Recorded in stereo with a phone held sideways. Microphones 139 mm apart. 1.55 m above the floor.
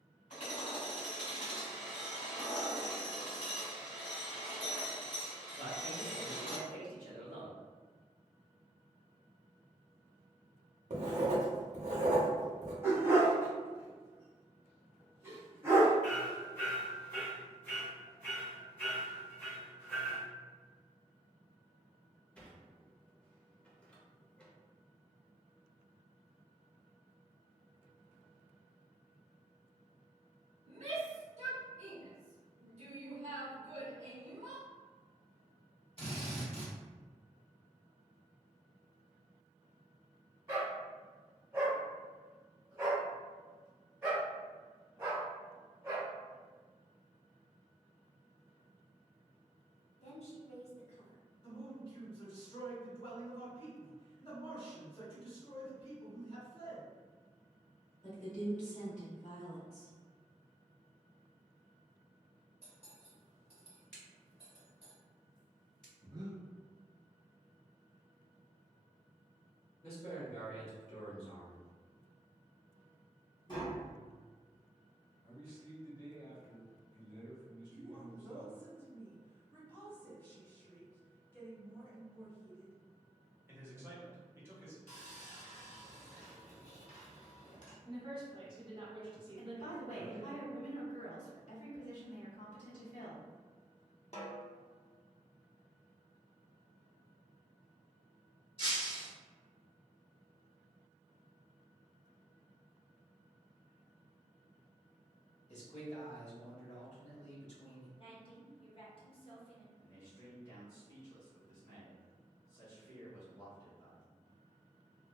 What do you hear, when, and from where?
0.3 s hammering: 65° left (ahead or behind), 1.8 m
5.6 s a man speaking: 80° left, 1.3 m
10.9 s writing: 60° right (ahead or behind), 0.8 m
12.8 s a dog barking: 20° right (ahead or behind), 0.9 m
16.0 s hammering: 10° left (ahead or behind), 1.2 m
22.4 s a sliding door: 10° left (ahead or behind), 0.5 m
30.7 s a shout: 60° right (ahead or behind), 0.8 m
36.0 s a drill: 45° left (ahead or behind), 1.2 m
40.5 s a dog barking: 20° right (ahead or behind), 1.4 m
50.0 s a woman speaking: 55° left (ahead or behind), 0.9 m
51.4 s a man speaking: 40° left (ahead or behind), 1.7 m
58.0 s a woman speaking: 65° left (ahead or behind), 1.1 m
62.6 s cutlery clinking: 50° right (ahead or behind), 1.0 m
63.9 s a crack: 5° left (ahead or behind), 1.7 m
66.0 s breathing: 30° right (ahead or behind), 0.5 m
69.8 s a man speaking: 50° left (ahead or behind), 1.4 m
73.5 s tapping: 35° left (ahead or behind), 1.3 m
75.2 s a man speaking: 30° left (ahead or behind), 1.8 m
77.7 s a woman speaking: 15° left (ahead or behind), 0.8 m
83.5 s a man speaking: 20° right (ahead or behind), 0.9 m
84.9 s sawing: 65° left (ahead or behind), 0.7 m
87.8 s a woman speaking: 35° right (ahead or behind), 0.8 m
89.4 s a woman speaking: 70° left (ahead or behind), 1.3 m
94.1 s a snare drum: 55° left (ahead or behind), 0.5 m
98.6 s breaking glass: 40° left (ahead or behind), 1.6 m
105.5 s a man speaking: 60° left (ahead or behind), 1.3 m
108.0 s a woman speaking: 45° left (ahead or behind), 0.7 m
109.8 s a man speaking: 25° left (ahead or behind), 1.7 m